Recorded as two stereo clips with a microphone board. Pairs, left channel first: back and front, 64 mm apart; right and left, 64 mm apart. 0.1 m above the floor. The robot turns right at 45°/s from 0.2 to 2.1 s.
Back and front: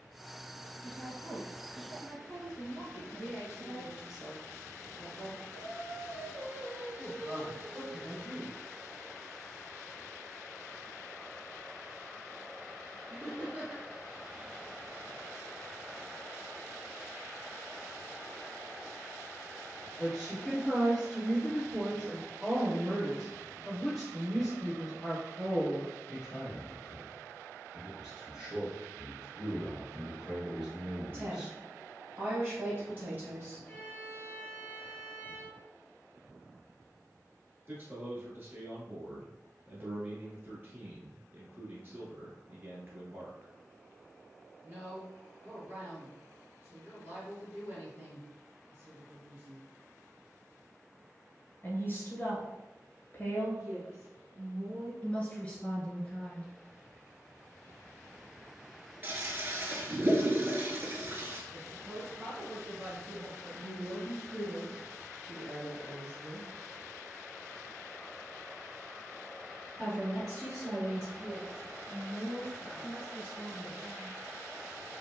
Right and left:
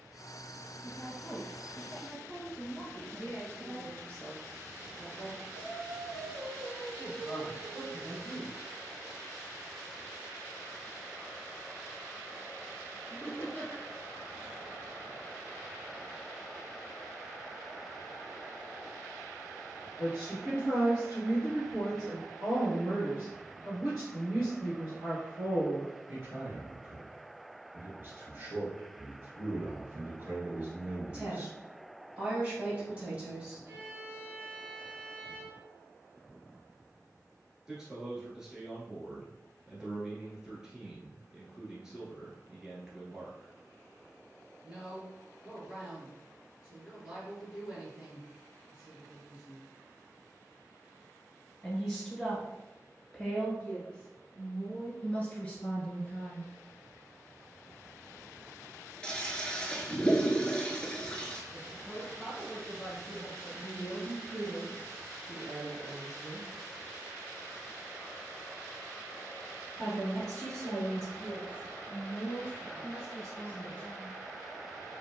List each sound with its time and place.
0.8 s a woman speaking: 155° left, 1.8 m; by 3.9 s 150° right, 1.8 m
2.9 s a woman speaking: 75° right, 1.3 m
5.5 s singing: straight ahead, 0.7 m
7.0 s a man speaking: 95° left, 1.5 m
13.1 s laughter: 60° left, 1.5 m
20.0 s a woman speaking: 100° left, 1.6 m
26.1 s a man speaking: 75° left, 1.4 m
31.1 s a woman speaking: 30° left, 1.9 m
33.6 s a violin: 125° left, 1.5 m
37.7 s a man speaking: 15° left, 1.3 m
44.6 s a woman speaking: 20° left, 1.9 m
51.6 s a woman speaking: 165° right, 1.2 m
53.6 s a woman speaking: 25° right, 1.2 m
55.0 s a woman speaking: 135° right, 1.3 m
59.0 s a toilet flushing: 25° right, 0.5 m
61.5 s a woman speaking: 170° right, 1.3 m
63.4 s a woman speaking: 10° left, 1.1 m
69.8 s a woman speaking: 110° left, 1.5 m
71.2 s a woman speaking: 120° right, 1.1 m
72.8 s a woman speaking: 155° right, 1.5 m